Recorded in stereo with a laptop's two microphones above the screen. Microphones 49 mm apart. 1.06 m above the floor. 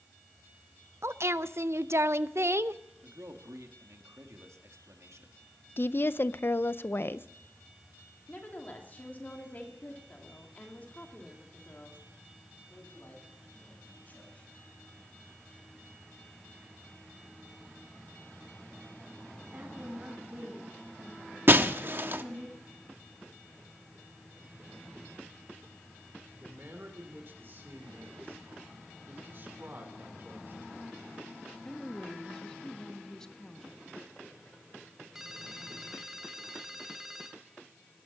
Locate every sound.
1.0 s a woman speaking: 65° right (ahead or behind), 0.6 m
3.0 s a man speaking: 80° right, 2 m
5.8 s a woman speaking: 45° left (ahead or behind), 0.6 m
8.3 s a woman speaking: 35° left (ahead or behind), 2.5 m
12.7 s a man speaking: 40° left (ahead or behind), 9 m
19.5 s a woman speaking: 40° right (ahead or behind), 7.5 m
21.5 s breaking glass: 45° right (ahead or behind), 1.0 m
26.3 s a man speaking: 50° right (ahead or behind), 2.5 m
31.6 s a woman speaking: 10° left (ahead or behind), 1.5 m
35.1 s a ringtone: 10° right (ahead or behind), 1.1 m